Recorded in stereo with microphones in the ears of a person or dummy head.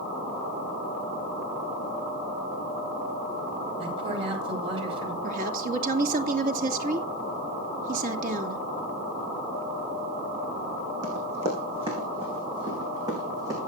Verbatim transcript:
I poured out the water from... Perhaps you would tell me something of its history? He sat down.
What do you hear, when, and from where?
3.8 s a woman speaking: 30° right (ahead or behind), 4 m
5.2 s a woman speaking: 45° right (ahead or behind), 2.5 m
11.0 s running footsteps: 40° right (ahead or behind), 4 m; by 13.7 s 20° right (ahead or behind), 5.5 m